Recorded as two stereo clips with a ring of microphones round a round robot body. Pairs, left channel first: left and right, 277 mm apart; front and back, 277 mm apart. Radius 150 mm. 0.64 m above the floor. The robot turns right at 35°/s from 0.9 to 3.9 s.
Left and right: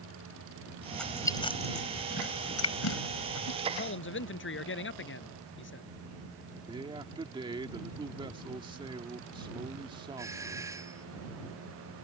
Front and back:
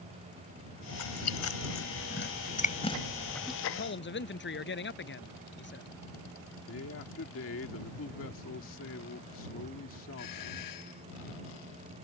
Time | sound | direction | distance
0.9 | chewing | straight ahead | ?
3.7 | a man speaking | 40° left | ?
6.7 | a man speaking | 20° right | ?
10.2 | a doorbell | 10° right | ?